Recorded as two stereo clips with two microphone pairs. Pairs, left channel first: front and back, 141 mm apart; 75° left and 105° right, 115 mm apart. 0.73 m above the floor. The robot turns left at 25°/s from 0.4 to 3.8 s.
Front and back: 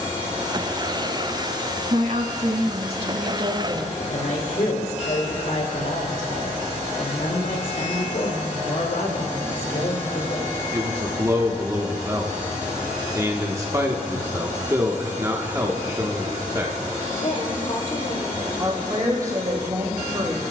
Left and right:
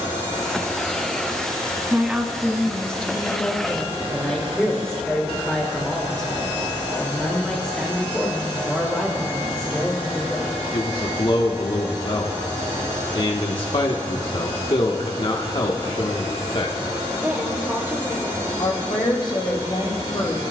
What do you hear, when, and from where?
1.9 s a woman speaking: 175° right, 1.3 m; by 3.9 s 135° left, 1.3 m
4.0 s a man speaking: 10° right, 2.5 m
10.7 s a man speaking: 115° left, 1.2 m
17.2 s a woman speaking: 35° right, 2.5 m
18.6 s a woman speaking: 120° left, 3.5 m